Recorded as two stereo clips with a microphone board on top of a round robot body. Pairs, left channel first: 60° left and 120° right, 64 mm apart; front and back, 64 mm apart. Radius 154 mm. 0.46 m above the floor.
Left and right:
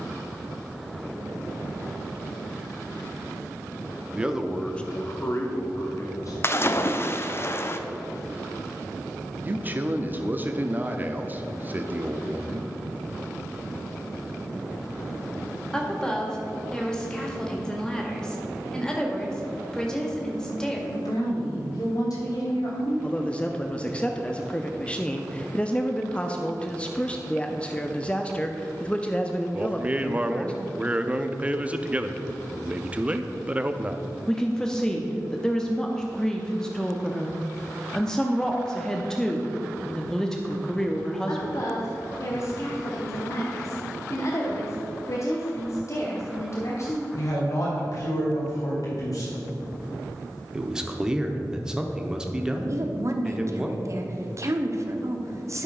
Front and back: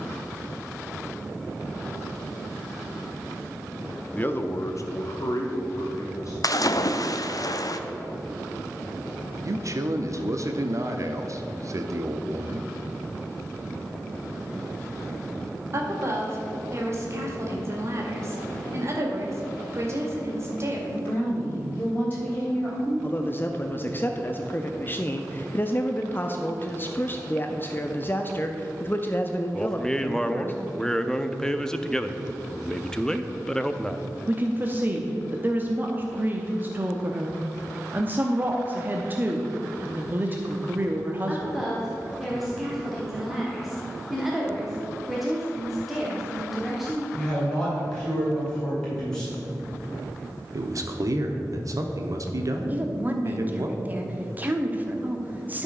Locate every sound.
4.2 s a man speaking: 55° right, 0.9 m; by 6.3 s 35° left, 1.8 m
6.4 s a splash: 15° left, 0.6 m
9.4 s a man speaking: 175° right, 1.0 m
15.7 s a woman speaking: 140° left, 2.0 m
20.9 s a woman speaking: 60° left, 3.5 m
23.0 s a man speaking: 5° left, 0.7 m
29.5 s a man speaking: 70° right, 0.7 m
34.3 s a woman speaking: 135° left, 1.0 m
41.3 s a woman speaking: 95° left, 1.3 m
47.1 s a man speaking: 80° left, 3.5 m
50.5 s a man speaking: 160° left, 1.2 m
52.7 s a woman speaking: 125° right, 1.3 m